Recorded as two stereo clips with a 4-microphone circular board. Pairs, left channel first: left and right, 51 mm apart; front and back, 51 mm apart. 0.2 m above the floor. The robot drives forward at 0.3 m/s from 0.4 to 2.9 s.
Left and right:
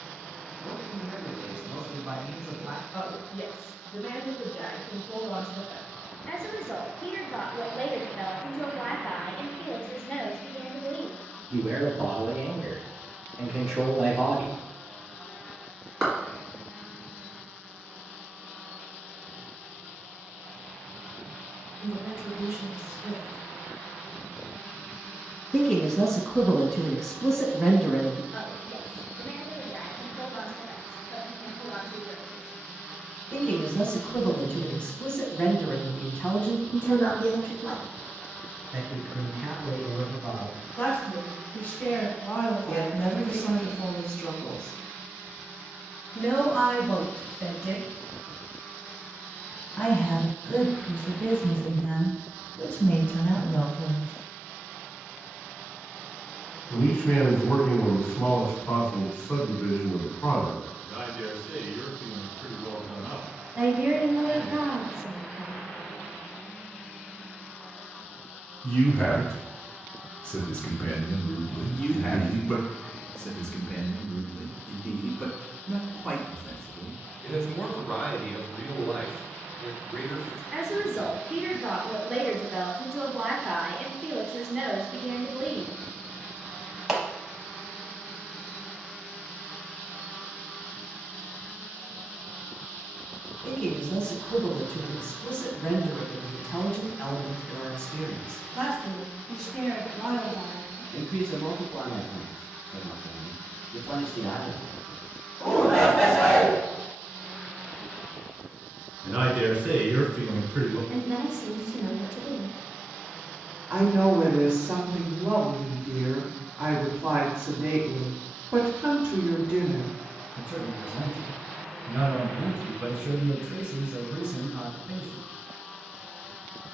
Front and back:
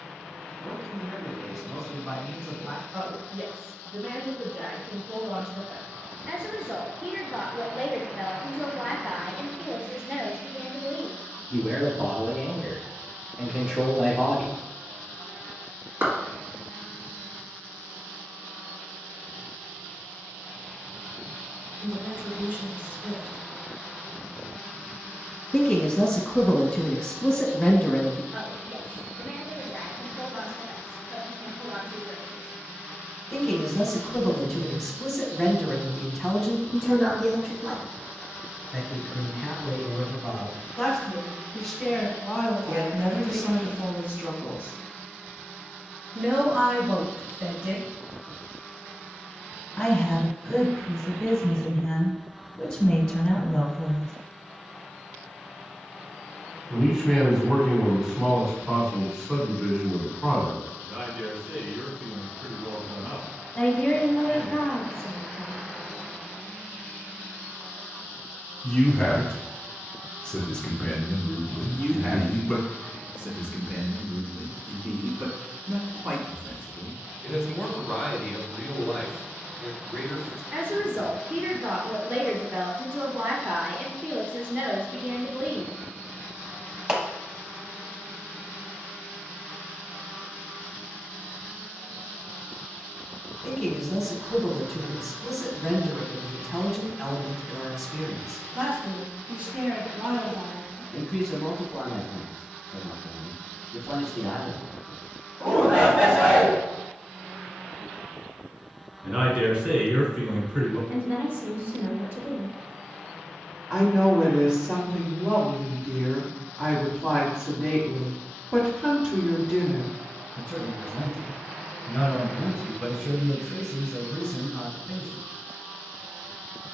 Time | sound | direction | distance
0.6 | a man speaking | 80° right | 1.4 m
2.9 | a woman speaking | 165° left | 1.3 m
6.3 | a woman speaking | 135° left | 1.4 m
11.5 | a man speaking | 155° right | 1.1 m
16.0 | a clap | 175° left | 1.9 m
21.8 | a woman speaking | 160° right | 1.7 m
25.5 | a man speaking | 25° left | 1.1 m
28.3 | a woman speaking | 145° left | 2.0 m
33.3 | a man speaking | 85° left | 1.1 m
36.7 | a woman speaking | 95° left | 1.5 m
38.7 | a man speaking | 110° right | 1.2 m
40.8 | a woman speaking | 85° left | 1.2 m
42.7 | a woman speaking | 160° left | 1.6 m
46.1 | a woman speaking | 150° left | 1.2 m
49.8 | a woman speaking | 80° left | 1.5 m
56.7 | a man speaking | 105° left | 1.6 m
60.8 | a man speaking | 155° right | 2.0 m
63.5 | a woman speaking | 55° right | 1.0 m
68.6 | a man speaking | 60° left | 1.5 m
71.7 | a man speaking | 165° left | 1.8 m
77.2 | a man speaking | 125° left | 1.1 m
80.5 | a woman speaking | 160° right | 1.4 m
86.9 | a clap | 160° right | 0.8 m
93.4 | a man speaking | 100° left | 1.0 m
98.5 | a woman speaking | 170° left | 1.8 m
100.9 | a man speaking | 85° left | 1.0 m
105.4 | a shout | 165° left | 1.2 m
109.0 | a man speaking | 125° right | 1.7 m
110.9 | a woman speaking | 160° right | 1.8 m
113.7 | a woman speaking | 135° right | 1.2 m
120.4 | a man speaking | 95° right | 1.7 m